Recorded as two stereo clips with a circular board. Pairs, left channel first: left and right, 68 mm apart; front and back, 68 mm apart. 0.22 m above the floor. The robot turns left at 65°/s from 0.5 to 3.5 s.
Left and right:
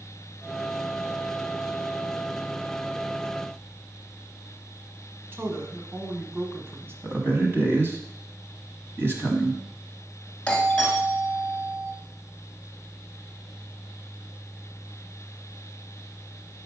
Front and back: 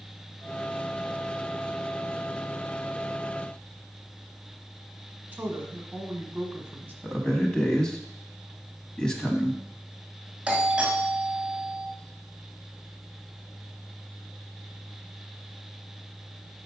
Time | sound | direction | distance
5.3 | a woman speaking | 130° right | 1.3 m
7.0 | a man speaking | 70° right | 1.2 m
10.5 | a doorbell | 130° left | 1.4 m